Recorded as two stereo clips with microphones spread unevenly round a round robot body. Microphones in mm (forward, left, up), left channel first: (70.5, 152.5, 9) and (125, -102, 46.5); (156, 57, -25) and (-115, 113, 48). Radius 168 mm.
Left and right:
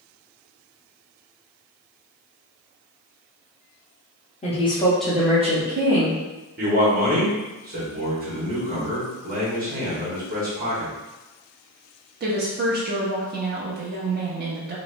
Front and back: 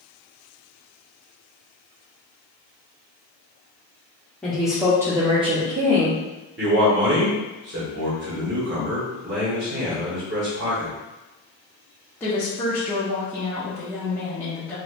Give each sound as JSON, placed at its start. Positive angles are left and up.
{"t": 4.4, "sound": "a woman speaking", "azimuth_deg": 55, "distance_m": 1.0}
{"t": 6.6, "sound": "a man speaking", "azimuth_deg": -135, "distance_m": 1.3}
{"t": 12.2, "sound": "a woman speaking", "azimuth_deg": -60, "distance_m": 0.7}